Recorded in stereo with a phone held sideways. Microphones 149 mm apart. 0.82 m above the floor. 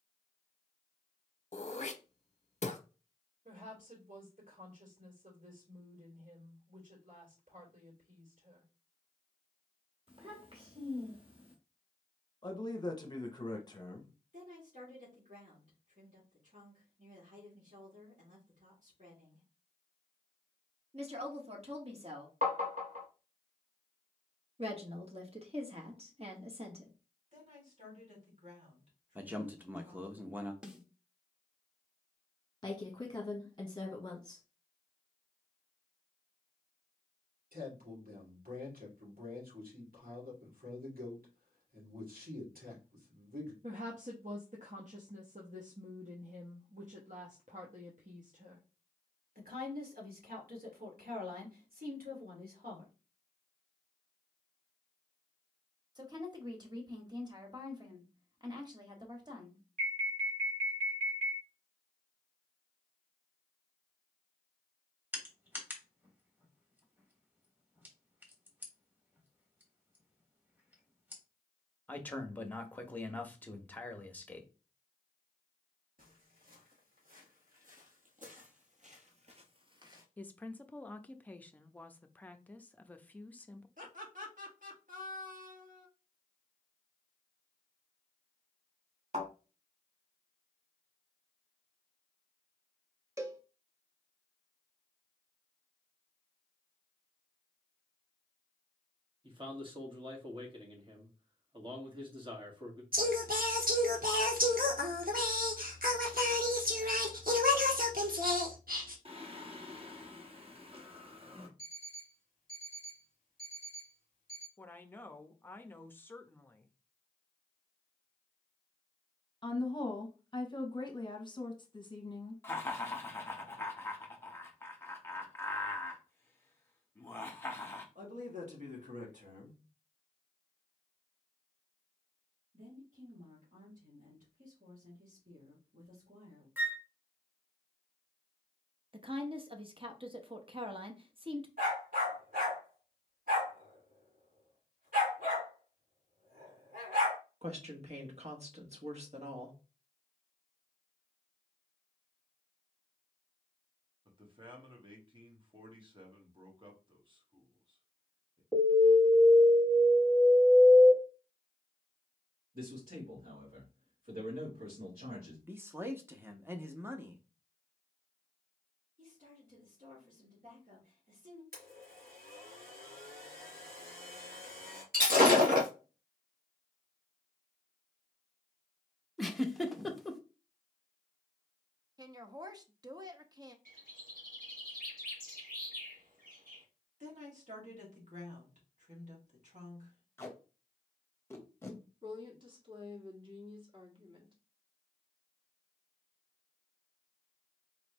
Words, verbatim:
Perhaps it was the consciousness of this mood in him which at last partly appeased her. Puppy. I believe that to be the correct term. Then I started at the ground, trimmed up the trunk near the height of my shoulder, and left the top spreading. Mister Oglethorpe told me so. Reginald lifted his hat and assented. Then I started at the ground. I jumped into my clothes and went up. Make it a quick oven and serve at once. Tad pulled down branch after branch which he piled up in front of the goat and which she attacked with vigor. Perhaps it was the consciousness of this mood in him which at last partly appeased her. The kindness of his captors at Fort Caroline seemed to have won his heart. So Kenneth agreed to repaint the entire barn for him, and actually had the work done. I turned, but not quickly enough to entirely escape. His principal occupation was the practice of a few simple... He found the soldier life awakening in him, along with his desire for a good... Jingle bells, jingle bells, jingle all the way. Oh, what fun it is to ride in a one-horse open sleigh. What I know, I know certainly. On the whole, I feel greatly out of sorts this evening. I believe that to be the correct term. Then King Mark armed him and took his horse and his spear with a squire. The kindness of his captors at Fort Caroline seemed... Question pained Constance worse than all. But the famine of eighteen forty-seven broke up those schools. This was tabled, however, for there were no personal charges. Be slaves to him and his money. He started to the store for some tobacco as soon as... Can your horse do it or can't? Then I started at the ground, trimmed up the trunk. Brilliant display of ingenious argument.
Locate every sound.
1.5 s throat clearing: 50° left (ahead or behind), 0.6 m
3.5 s a woman speaking: 65° right (ahead or behind), 3.5 m
10.1 s a child speaking: 40° right (ahead or behind), 1.2 m
12.4 s a man speaking: 30° left (ahead or behind), 0.7 m
14.3 s a woman speaking: 55° right (ahead or behind), 2.5 m
20.9 s a woman speaking: 45° right (ahead or behind), 1.3 m
22.4 s tapping: 55° right (ahead or behind), 1.1 m
24.6 s a woman speaking: 45° right (ahead or behind), 1.2 m
27.3 s a woman speaking: 50° right (ahead or behind), 3 m
29.1 s a man speaking: 10° right (ahead or behind), 0.7 m
30.6 s a snare drum: 5° right (ahead or behind), 0.9 m
32.6 s a woman speaking: 30° left (ahead or behind), 1.1 m
37.5 s a man speaking: 75° right (ahead or behind), 2.5 m
43.6 s a woman speaking: 55° right (ahead or behind), 0.8 m
49.4 s a woman speaking: 80° right, 2 m
56.0 s a woman speaking: 30° right (ahead or behind), 1.3 m
59.8 s an alarm: 55° right (ahead or behind), 2.5 m
65.1 s crushing: 15° right (ahead or behind), 1.3 m
71.9 s a man speaking: 10° left (ahead or behind), 0.8 m
76.0 s footsteps: 70° right (ahead or behind), 3 m; by 80.1 s 20° right (ahead or behind), 0.9 m
80.2 s a woman speaking: 10° left (ahead or behind), 0.5 m
83.8 s laughter: 65° right (ahead or behind), 1.5 m
89.1 s a thud: 50° right (ahead or behind), 2.5 m
93.2 s a cowbell: 20° right (ahead or behind), 0.6 m
99.2 s a man speaking: 35° right (ahead or behind), 1.6 m
102.9 s singing: 75° right (ahead or behind), 1.2 m
109.0 s singing: 40° right (ahead or behind), 0.9 m
111.6 s an alarm clock: 70° right (ahead or behind), 3.5 m
114.6 s a woman speaking: 15° left (ahead or behind), 0.7 m
119.4 s a woman speaking: 30° left (ahead or behind), 0.9 m
122.4 s laughter: 15° left (ahead or behind), 1.3 m
128.0 s a man speaking: 60° right (ahead or behind), 1.9 m
132.5 s a woman speaking: 60° right (ahead or behind), 2 m
136.6 s a flute: 15° right (ahead or behind), 0.6 m
138.9 s a woman speaking: 35° right (ahead or behind), 0.8 m
141.6 s a dog barking: 75° right (ahead or behind), 3.5 m
147.4 s a woman speaking: 50° right (ahead or behind), 1.1 m
154.1 s a man speaking: 35° right (ahead or behind), 1.3 m
158.5 s an alarm: 25° right (ahead or behind), 2.5 m
162.5 s a man speaking: 70° right (ahead or behind), 3 m
165.5 s a man speaking: 15° right (ahead or behind), 0.7 m
169.0 s a woman speaking: 60° right (ahead or behind), 2.5 m
171.5 s a blender: 75° right (ahead or behind), 3 m
174.9 s breaking glass: 70° right (ahead or behind), 2 m
179.2 s a giggle: centre (ahead or behind), 0.7 m
182.0 s a woman speaking: 25° right (ahead or behind), 0.7 m
183.7 s a bird: 75° right (ahead or behind), 2.5 m
187.0 s a woman speaking: 55° right (ahead or behind), 2 m
190.2 s tape being pulled: 15° left (ahead or behind), 1.0 m
192.0 s a woman speaking: 35° right (ahead or behind), 1.7 m